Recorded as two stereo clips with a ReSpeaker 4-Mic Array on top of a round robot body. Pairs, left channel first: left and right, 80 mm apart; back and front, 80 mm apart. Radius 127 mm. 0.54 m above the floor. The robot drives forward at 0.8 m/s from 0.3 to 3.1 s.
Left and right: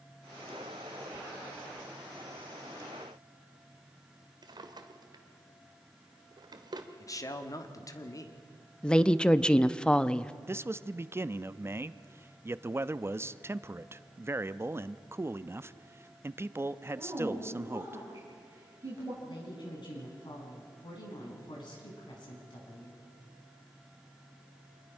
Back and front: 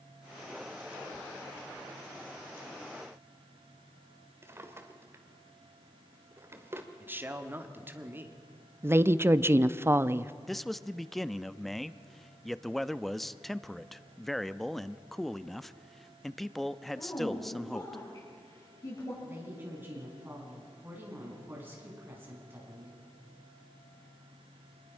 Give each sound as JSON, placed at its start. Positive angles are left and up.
{"t": 4.4, "sound": "a drawer", "azimuth_deg": -60, "distance_m": 1.5}
{"t": 7.0, "sound": "a man speaking", "azimuth_deg": 60, "distance_m": 1.7}
{"t": 8.8, "sound": "a woman speaking", "azimuth_deg": 20, "distance_m": 0.7}
{"t": 10.5, "sound": "a man speaking", "azimuth_deg": -95, "distance_m": 0.7}
{"t": 17.0, "sound": "a woman speaking", "azimuth_deg": -140, "distance_m": 5.0}
{"t": 19.2, "sound": "a woman speaking", "azimuth_deg": 65, "distance_m": 6.0}